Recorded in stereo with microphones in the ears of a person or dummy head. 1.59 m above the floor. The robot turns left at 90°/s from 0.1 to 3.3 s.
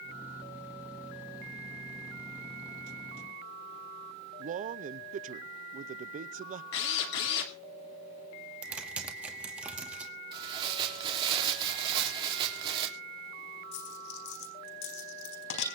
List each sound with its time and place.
4.4 s a man speaking: 40° right (ahead or behind), 0.6 m
6.7 s a drill: 65° left (ahead or behind), 2.5 m
8.6 s typing on a keyboard: 10° right (ahead or behind), 2 m
10.3 s tearing paper: 25° right (ahead or behind), 3 m
13.7 s a dropped coin: 60° left (ahead or behind), 4 m